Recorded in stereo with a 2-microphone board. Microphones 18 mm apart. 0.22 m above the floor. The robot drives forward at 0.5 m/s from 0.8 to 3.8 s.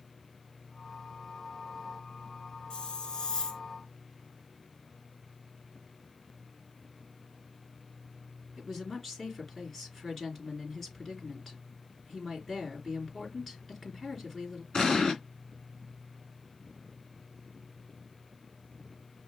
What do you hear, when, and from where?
2.7 s a hiss: 60° left (ahead or behind), 0.9 m; by 3.6 s 40° left (ahead or behind), 1.1 m
8.6 s a woman speaking: 10° left (ahead or behind), 3 m
14.7 s an explosion: 55° left (ahead or behind), 2 m